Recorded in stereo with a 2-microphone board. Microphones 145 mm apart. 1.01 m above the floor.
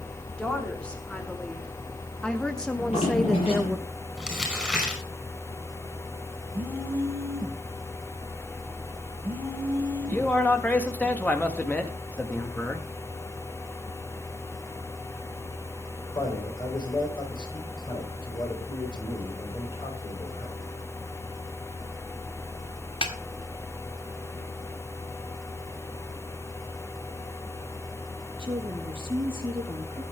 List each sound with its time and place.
0.4 s a woman speaking: 5° left (ahead or behind), 2.5 m; by 3.8 s centre (ahead or behind), 0.7 m
2.8 s a drawer: 45° left (ahead or behind), 7 m
4.2 s crumpling: centre (ahead or behind), 5 m
6.5 s a phone buzzing: 15° right (ahead or behind), 2.5 m
10.1 s a man speaking: 10° left (ahead or behind), 1.8 m
16.1 s a man speaking: 35° left (ahead or behind), 4 m
23.0 s a snare drum: 35° left (ahead or behind), 1.5 m
28.3 s a woman speaking: 35° right (ahead or behind), 3.5 m